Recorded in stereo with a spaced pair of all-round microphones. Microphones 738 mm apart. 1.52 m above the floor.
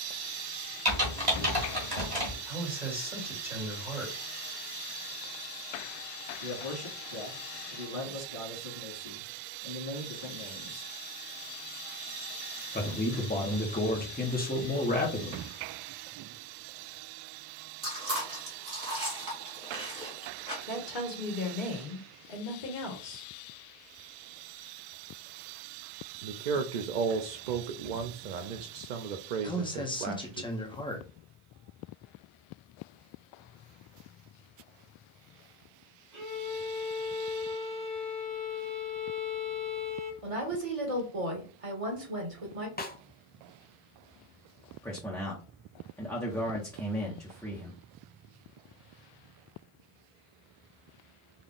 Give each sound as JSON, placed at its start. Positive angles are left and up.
{"t": 0.8, "sound": "typing on a keyboard", "side_deg": -45, "distance_m": 1.7}
{"t": 2.5, "sound": "a man speaking", "side_deg": -60, "distance_m": 2.0}
{"t": 6.4, "sound": "a man speaking", "side_deg": -50, "distance_m": 2.0}
{"t": 12.7, "sound": "a man speaking", "side_deg": 10, "distance_m": 0.9}
{"t": 17.8, "sound": "chewing", "side_deg": -55, "distance_m": 2.0}
{"t": 20.7, "sound": "a woman speaking", "side_deg": 75, "distance_m": 1.4}
{"t": 26.2, "sound": "a man speaking", "side_deg": -70, "distance_m": 0.6}
{"t": 29.4, "sound": "a man speaking", "side_deg": 5, "distance_m": 0.9}
{"t": 36.1, "sound": "a violin", "side_deg": -60, "distance_m": 1.2}
{"t": 40.2, "sound": "a woman speaking", "side_deg": -45, "distance_m": 1.5}
{"t": 42.8, "sound": "a snare drum", "side_deg": 15, "distance_m": 0.5}
{"t": 44.8, "sound": "a man speaking", "side_deg": 5, "distance_m": 0.9}